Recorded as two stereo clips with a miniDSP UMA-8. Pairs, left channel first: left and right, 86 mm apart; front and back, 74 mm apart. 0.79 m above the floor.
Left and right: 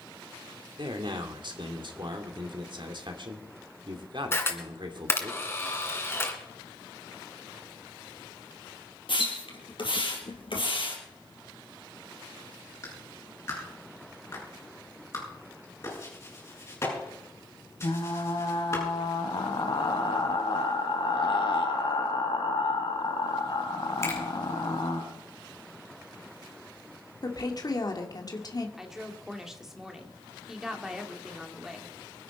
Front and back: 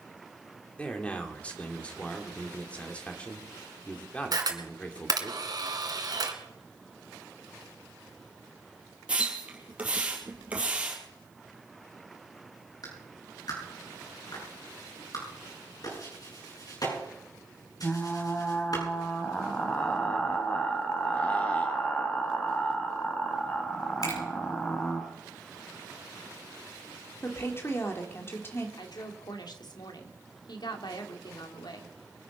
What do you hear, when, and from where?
0.8 s a man speaking: 75° right, 2.5 m
4.3 s a camera shutter: 150° left, 2.5 m
9.1 s a splash: 110° left, 3.5 m
12.8 s a clap: 30° left, 7 m
17.8 s frying: 70° left, 3 m
24.0 s a finger snap: 30° left, 7.5 m
27.2 s a woman speaking: 55° left, 2 m
28.8 s a woman speaking: 5° right, 2 m